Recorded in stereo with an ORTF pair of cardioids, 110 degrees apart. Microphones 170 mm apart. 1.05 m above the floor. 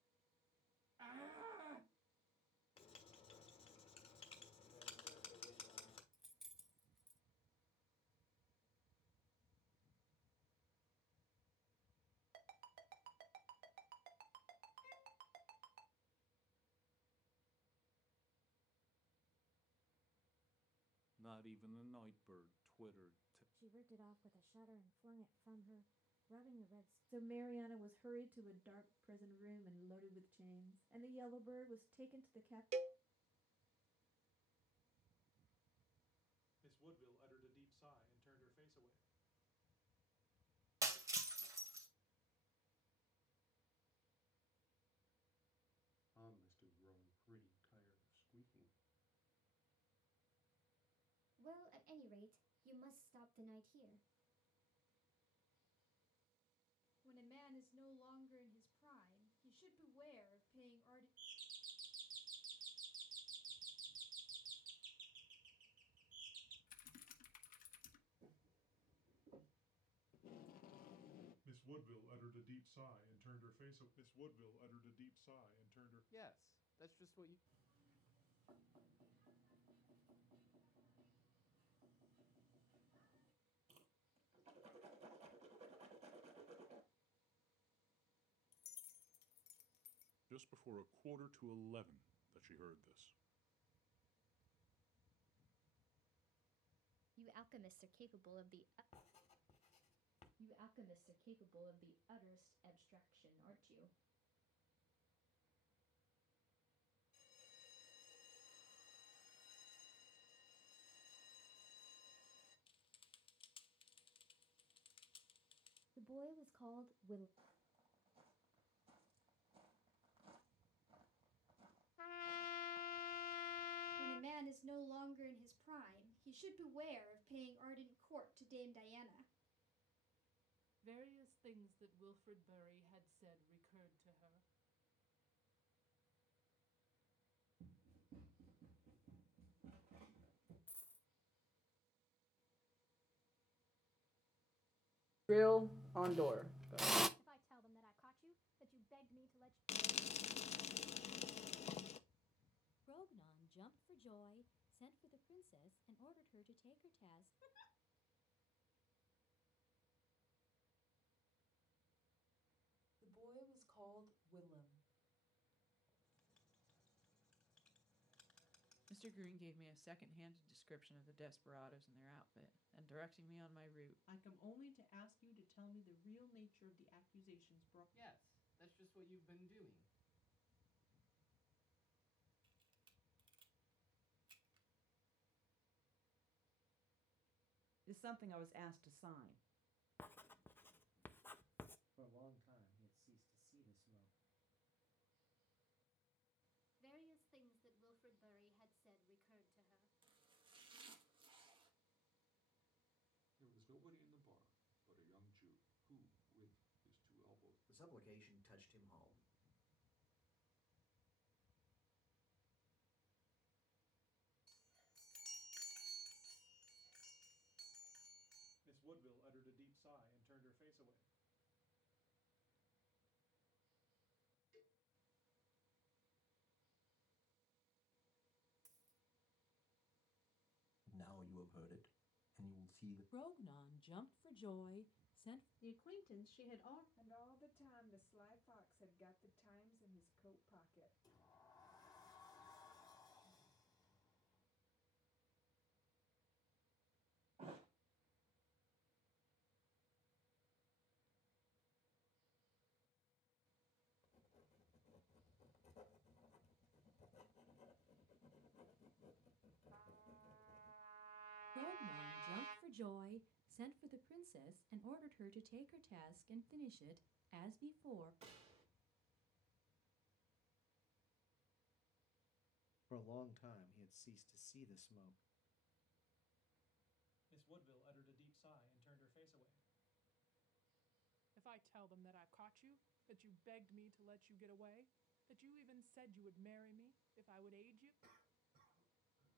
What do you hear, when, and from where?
1.0 s a shout: 30° right, 1.0 m
2.8 s writing: 35° left, 1.4 m
6.1 s keys jangling: 5° right, 0.5 m
12.3 s a ringtone: 70° right, 1.1 m
14.8 s a violin: 60° left, 1.0 m
21.2 s a man speaking: straight ahead, 0.8 m
23.5 s a woman speaking: 15° right, 0.8 m
27.1 s a woman speaking: 10° right, 1.2 m
32.7 s a cowbell: 40° right, 0.6 m
36.6 s a man speaking: 5° left, 2.5 m
40.8 s breaking glass: 20° right, 1.9 m
46.1 s a man speaking: 15° left, 2.5 m
51.4 s a woman speaking: 55° right, 2 m
57.0 s a woman speaking: 15° left, 2 m
61.2 s a doorbell: 55° right, 1.8 m
66.7 s typing on a keyboard: 55° left, 0.9 m
68.2 s footsteps: 55° right, 3.5 m
70.1 s tape being pulled: 60° left, 0.6 m
71.5 s a man speaking: 65° right, 4.5 m
74.0 s a man speaking: 50° left, 0.9 m
76.1 s a man speaking: 20° left, 0.6 m
77.5 s knocking: 70° right, 4.5 m
83.7 s a whoosh: 40° right, 3 m
88.5 s keys jangling: 70° left, 0.7 m
90.3 s a man speaking: 45° right, 0.5 m
97.2 s a woman speaking: 55° right, 0.7 m
98.9 s writing: 40° left, 1.6 m
100.4 s a woman speaking: 55° right, 1.2 m
107.1 s a bell: 50° left, 1.0 m
112.7 s typing on a keyboard: 30° left, 0.6 m
116.0 s a woman speaking: 5° right, 0.6 m
117.4 s footsteps: 40° right, 3 m
122.0 s a trumpet: 60° left, 0.7 m
124.0 s a woman speaking: 45° right, 2.5 m
130.8 s a woman speaking: 45° right, 1.1 m
137.6 s running footsteps: 65° right, 3.5 m
140.7 s a dropped coin: 10° left, 1.2 m
145.3 s a drill: 5° right, 0.6 m
147.2 s a woman speaking: straight ahead, 0.7 m
149.7 s frying: 40° left, 0.5 m
152.9 s a woman speaking: 35° left, 0.7 m
157.4 s a giggle: 55° left, 0.9 m
163.0 s a woman speaking: 25° right, 3 m
165.9 s writing: 5° left, 3 m
168.9 s a woman speaking: straight ahead, 0.8 m
174.1 s a woman speaking: 45° left, 1.1 m
177.9 s a man speaking: 10° left, 3 m
182.4 s a camera shutter: 30° right, 1.2 m
187.9 s a woman speaking: 55° right, 0.7 m
190.0 s writing: 10° left, 0.5 m
192.0 s a man speaking: 40° right, 1.4 m
196.8 s a woman speaking: straight ahead, 2 m
200.0 s chopping: 30° right, 1.2 m
203.4 s a man speaking: 30° right, 2.5 m
207.7 s a man speaking: 10° left, 2.5 m
214.5 s a chime: 5° left, 2.5 m
218.7 s a man speaking: 15° right, 1.7 m
224.5 s a cowbell: 70° right, 3.5 m
228.7 s a dropped coin: 25° right, 1.5 m
230.9 s a man speaking: 15° left, 2 m
233.1 s a woman speaking: 30° left, 0.8 m
235.6 s a woman speaking: 50° left, 1.2 m
237.0 s a woman speaking: 10° left, 1.7 m
241.0 s a sliding door: 25° left, 1.4 m
247.4 s a thud: 40° right, 3 m
254.0 s writing: 40° left, 1.4 m
259.7 s a trumpet: 70° right, 3.5 m
261.6 s a woman speaking: 70° right, 1.1 m
268.2 s a gunshot: 40° right, 2.5 m
272.9 s a man speaking: 45° left, 0.8 m
277.3 s a man speaking: 35° left, 1.6 m
281.4 s a woman speaking: 55° right, 0.6 m
288.0 s a cough: 70° right, 4.5 m